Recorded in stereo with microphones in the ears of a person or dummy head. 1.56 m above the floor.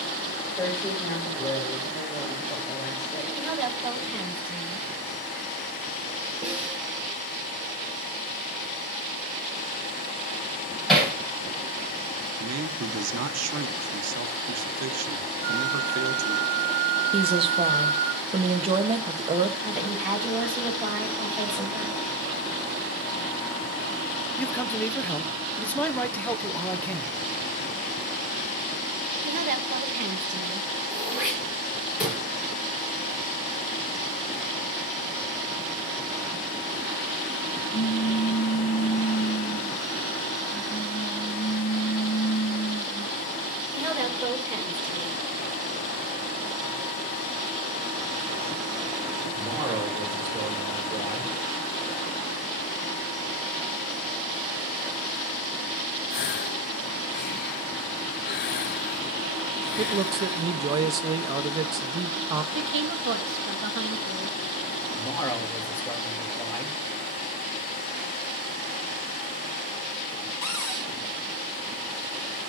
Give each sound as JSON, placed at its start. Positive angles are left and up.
{"t": 0.6, "sound": "a woman speaking", "side_deg": 15, "distance_m": 6.5}
{"t": 3.3, "sound": "a woman speaking", "side_deg": 0, "distance_m": 6.5}
{"t": 6.4, "sound": "a snare drum", "side_deg": -5, "distance_m": 5.5}
{"t": 10.9, "sound": "hammering", "side_deg": 0, "distance_m": 7.0}
{"t": 12.4, "sound": "a man speaking", "side_deg": -80, "distance_m": 1.3}
{"t": 15.4, "sound": "a flute", "side_deg": -60, "distance_m": 2.5}
{"t": 17.1, "sound": "a woman speaking", "side_deg": -30, "distance_m": 1.5}
{"t": 19.6, "sound": "a woman speaking", "side_deg": -5, "distance_m": 8.0}
{"t": 24.4, "sound": "a man speaking", "side_deg": 10, "distance_m": 1.0}
{"t": 29.2, "sound": "a woman speaking", "side_deg": -45, "distance_m": 2.5}
{"t": 30.9, "sound": "throat clearing", "side_deg": 0, "distance_m": 10.0}
{"t": 37.7, "sound": "a pop", "side_deg": 65, "distance_m": 2.0}
{"t": 43.7, "sound": "a woman speaking", "side_deg": -10, "distance_m": 5.5}
{"t": 49.4, "sound": "a man speaking", "side_deg": -15, "distance_m": 5.5}
{"t": 56.1, "sound": "a gasp", "side_deg": 55, "distance_m": 1.2}
{"t": 59.8, "sound": "a man speaking", "side_deg": -25, "distance_m": 0.5}
{"t": 62.5, "sound": "a woman speaking", "side_deg": -65, "distance_m": 2.0}
{"t": 65.0, "sound": "a man speaking", "side_deg": 15, "distance_m": 2.5}
{"t": 70.4, "sound": "a cupboard door", "side_deg": 15, "distance_m": 4.5}